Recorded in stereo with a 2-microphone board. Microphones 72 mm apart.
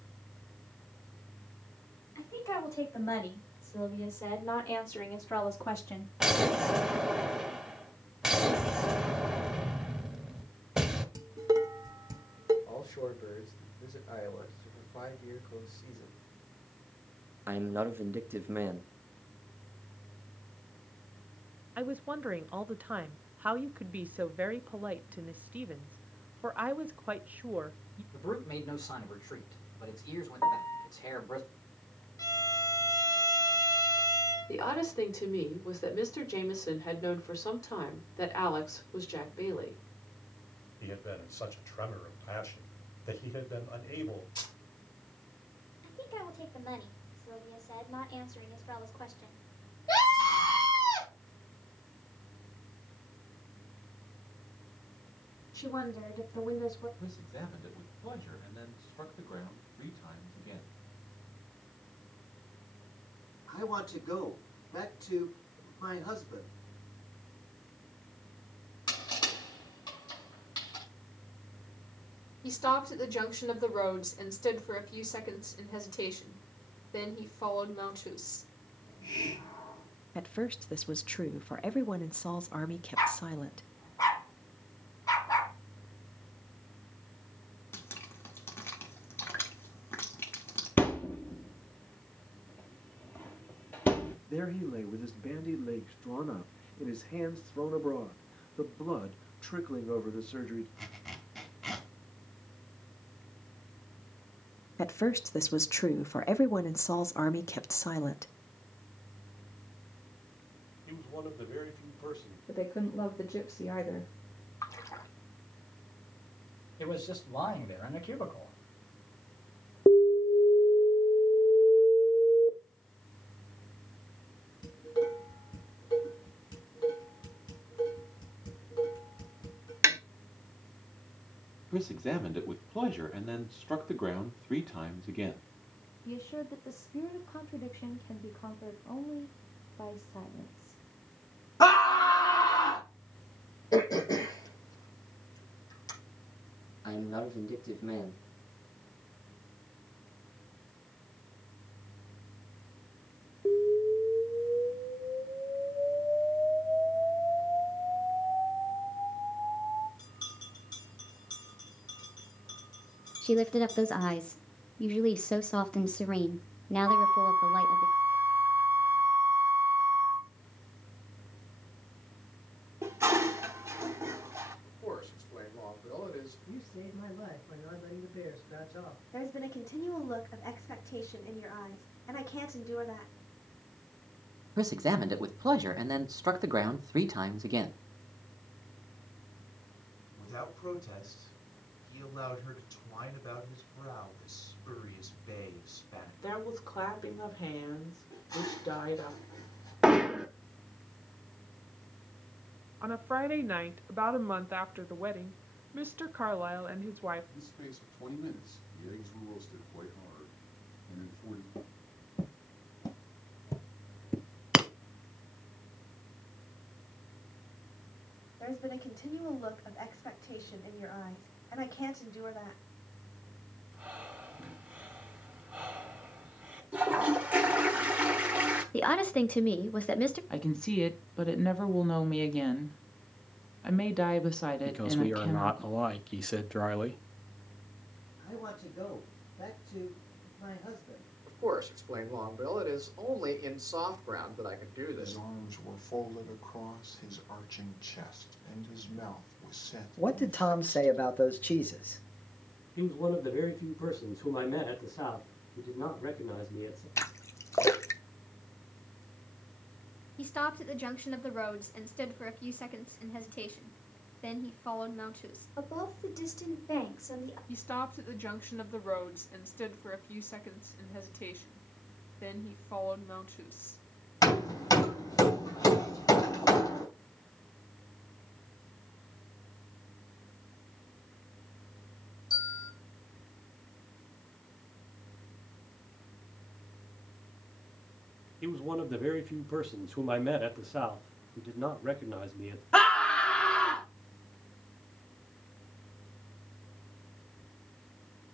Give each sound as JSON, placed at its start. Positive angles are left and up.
{"t": 2.1, "sound": "a woman speaking", "side_deg": 55, "distance_m": 4.0}
{"t": 6.2, "sound": "an explosion", "side_deg": -5, "distance_m": 1.1}
{"t": 11.2, "sound": "dishes clattering", "side_deg": -60, "distance_m": 1.4}
{"t": 12.7, "sound": "a man speaking", "side_deg": 70, "distance_m": 3.0}
{"t": 17.5, "sound": "a man speaking", "side_deg": -30, "distance_m": 0.9}
{"t": 21.8, "sound": "a woman speaking", "side_deg": -20, "distance_m": 0.5}
{"t": 28.1, "sound": "a man speaking", "side_deg": 70, "distance_m": 2.5}
{"t": 30.4, "sound": "a piano", "side_deg": 45, "distance_m": 1.0}
{"t": 32.2, "sound": "a violin", "side_deg": 65, "distance_m": 4.0}
{"t": 34.5, "sound": "a woman speaking", "side_deg": 55, "distance_m": 2.5}
{"t": 40.8, "sound": "a man speaking", "side_deg": 50, "distance_m": 2.5}
{"t": 44.4, "sound": "a camera shutter", "side_deg": 80, "distance_m": 6.0}
{"t": 45.8, "sound": "a woman speaking", "side_deg": 60, "distance_m": 2.5}
{"t": 49.9, "sound": "a scream", "side_deg": 65, "distance_m": 6.0}
{"t": 55.5, "sound": "a woman speaking", "side_deg": 60, "distance_m": 5.0}
{"t": 57.0, "sound": "a man speaking", "side_deg": 75, "distance_m": 2.5}
{"t": 63.5, "sound": "a man speaking", "side_deg": 65, "distance_m": 6.5}
{"t": 68.9, "sound": "crushing", "side_deg": 80, "distance_m": 5.5}
{"t": 72.4, "sound": "a woman speaking", "side_deg": 70, "distance_m": 2.5}
{"t": 78.8, "sound": "a hiss", "side_deg": 75, "distance_m": 3.5}
{"t": 80.2, "sound": "a woman speaking", "side_deg": 15, "distance_m": 0.6}
{"t": 83.0, "sound": "a dog barking", "side_deg": 55, "distance_m": 1.9}
{"t": 87.7, "sound": "dripping", "side_deg": 35, "distance_m": 1.7}
{"t": 90.8, "sound": "a thud", "side_deg": 25, "distance_m": 1.1}
{"t": 94.3, "sound": "a man speaking", "side_deg": 15, "distance_m": 1.2}
{"t": 100.8, "sound": "a zipper", "side_deg": 5, "distance_m": 0.9}
{"t": 104.8, "sound": "a woman speaking", "side_deg": 40, "distance_m": 0.7}
{"t": 110.9, "sound": "a man speaking", "side_deg": 75, "distance_m": 3.5}
{"t": 112.5, "sound": "a woman speaking", "side_deg": 50, "distance_m": 1.5}
{"t": 114.6, "sound": "a splash", "side_deg": 45, "distance_m": 0.8}
{"t": 116.8, "sound": "a man speaking", "side_deg": 70, "distance_m": 3.5}
{"t": 119.9, "sound": "an alarm", "side_deg": 75, "distance_m": 0.8}
{"t": 124.6, "sound": "dishes clattering", "side_deg": 85, "distance_m": 4.5}
{"t": 129.8, "sound": "tapping", "side_deg": -40, "distance_m": 0.7}
{"t": 131.7, "sound": "a man speaking", "side_deg": 10, "distance_m": 1.1}
{"t": 136.1, "sound": "a woman speaking", "side_deg": 45, "distance_m": 0.9}
{"t": 141.6, "sound": "a scream", "side_deg": 65, "distance_m": 1.6}
{"t": 143.7, "sound": "throat clearing", "side_deg": 60, "distance_m": 6.0}
{"t": 146.8, "sound": "a man speaking", "side_deg": 80, "distance_m": 4.5}
{"t": 153.4, "sound": "an explosion", "side_deg": 15, "distance_m": 1.1}
{"t": 160.0, "sound": "a bell", "side_deg": 70, "distance_m": 2.5}
{"t": 163.2, "sound": "a woman speaking", "side_deg": 15, "distance_m": 0.7}
{"t": 166.9, "sound": "a flute", "side_deg": -30, "distance_m": 0.7}
{"t": 172.8, "sound": "dishes clattering", "side_deg": -40, "distance_m": 1.0}
{"t": 174.7, "sound": "a man speaking", "side_deg": 70, "distance_m": 3.0}
{"t": 176.5, "sound": "a man speaking", "side_deg": 85, "distance_m": 5.5}
{"t": 179.1, "sound": "a woman speaking", "side_deg": 45, "distance_m": 1.8}
{"t": 184.6, "sound": "a man speaking", "side_deg": -60, "distance_m": 1.0}
{"t": 190.2, "sound": "a man speaking", "side_deg": 70, "distance_m": 6.5}
{"t": 196.2, "sound": "a woman speaking", "side_deg": 65, "distance_m": 2.5}
{"t": 198.1, "sound": "dishes clattering", "side_deg": 65, "distance_m": 5.5}
{"t": 199.8, "sound": "hammering", "side_deg": -10, "distance_m": 0.8}
{"t": 202.8, "sound": "a woman speaking", "side_deg": -30, "distance_m": 0.7}
{"t": 207.3, "sound": "a man speaking", "side_deg": 80, "distance_m": 4.0}
{"t": 211.6, "sound": "footsteps", "side_deg": 75, "distance_m": 3.0}
{"t": 214.5, "sound": "breaking glass", "side_deg": -10, "distance_m": 0.8}
{"t": 218.4, "sound": "a woman speaking", "side_deg": 55, "distance_m": 3.0}
{"t": 223.7, "sound": "breathing", "side_deg": -15, "distance_m": 2.5}
{"t": 226.7, "sound": "a toilet flushing", "side_deg": -20, "distance_m": 1.2}
{"t": 228.7, "sound": "a woman speaking", "side_deg": 20, "distance_m": 0.7}
{"t": 230.3, "sound": "a woman speaking", "side_deg": 10, "distance_m": 0.9}
{"t": 234.7, "sound": "a man speaking", "side_deg": 5, "distance_m": 0.9}
{"t": 238.2, "sound": "a man speaking", "side_deg": 80, "distance_m": 3.5}
{"t": 241.3, "sound": "a man speaking", "side_deg": -60, "distance_m": 1.9}
{"t": 245.0, "sound": "a man speaking", "side_deg": 75, "distance_m": 2.0}
{"t": 250.0, "sound": "a man speaking", "side_deg": 25, "distance_m": 0.9}
{"t": 252.8, "sound": "a man speaking", "side_deg": 60, "distance_m": 5.0}
{"t": 257.0, "sound": "a splash", "side_deg": 40, "distance_m": 0.6}
{"t": 260.2, "sound": "a woman speaking", "side_deg": 20, "distance_m": 1.1}
{"t": 265.6, "sound": "a woman speaking", "side_deg": 50, "distance_m": 2.0}
{"t": 267.5, "sound": "a woman speaking", "side_deg": 30, "distance_m": 1.1}
{"t": 274.2, "sound": "hammering", "side_deg": 60, "distance_m": 4.0}
{"t": 282.3, "sound": "a bell", "side_deg": 75, "distance_m": 4.0}
{"t": 288.4, "sound": "a man speaking", "side_deg": -5, "distance_m": 1.1}
{"t": 292.7, "sound": "a scream", "side_deg": 15, "distance_m": 1.0}